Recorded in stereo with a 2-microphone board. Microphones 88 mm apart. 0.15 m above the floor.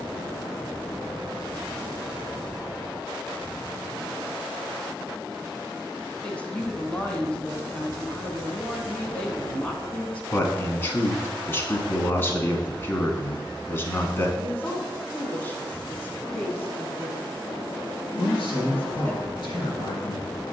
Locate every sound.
6.2 s a woman speaking: 15° left (ahead or behind), 1.1 m
10.3 s a man speaking: 25° left (ahead or behind), 1.1 m
14.4 s a woman speaking: 20° left (ahead or behind), 1.2 m
18.2 s a man speaking: 60° left (ahead or behind), 2.5 m